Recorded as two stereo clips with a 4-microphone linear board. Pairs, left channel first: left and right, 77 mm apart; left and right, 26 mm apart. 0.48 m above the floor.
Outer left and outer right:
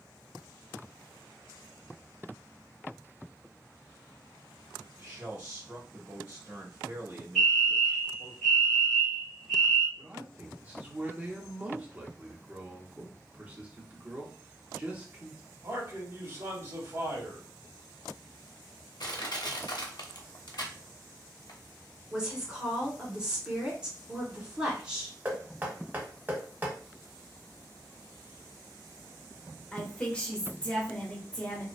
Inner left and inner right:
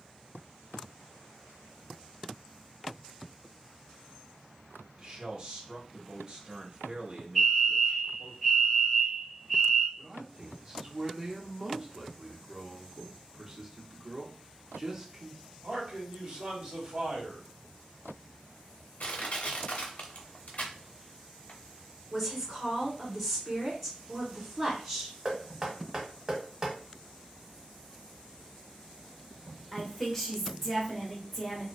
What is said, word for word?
Shell struck the boat's stern fairly and made ships closer. But I think this is where they are most likely to grow, Uncle, persisted the girl. Just con- hearken, you sons of fire. Was his call of the spirit or of the flesh? I think she's definitely damn it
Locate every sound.
5.0 s a man speaking: 35° right (ahead or behind), 1.4 m
7.3 s a fire alarm: centre (ahead or behind), 1.6 m
10.0 s a man speaking: 20° right (ahead or behind), 0.8 m
15.6 s a man speaking: 40° right (ahead or behind), 1.6 m
19.0 s crushing: 65° left (ahead or behind), 0.6 m
22.1 s a woman speaking: 10° right (ahead or behind), 1.4 m
25.2 s knocking: 25° right (ahead or behind), 1.1 m
29.7 s a woman speaking: 15° left (ahead or behind), 1.1 m